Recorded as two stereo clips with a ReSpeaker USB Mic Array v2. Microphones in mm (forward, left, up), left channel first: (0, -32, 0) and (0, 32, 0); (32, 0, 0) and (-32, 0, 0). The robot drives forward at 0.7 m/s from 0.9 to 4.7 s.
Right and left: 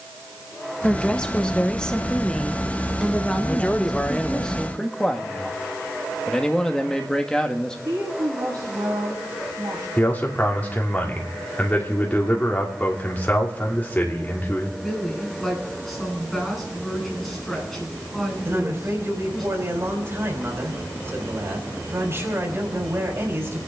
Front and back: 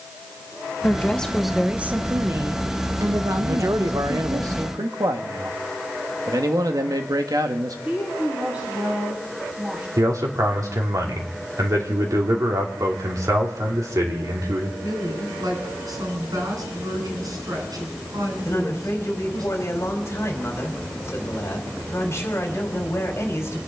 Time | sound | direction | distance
0.8 | a woman speaking | 25° right | 0.8 m
3.4 | a man speaking | 150° right | 0.7 m
7.8 | a woman speaking | 115° left | 7.5 m
10.0 | a man speaking | 155° right | 3 m
14.8 | a woman speaking | straight behind | 9 m
18.4 | a man speaking | 50° left | 4.5 m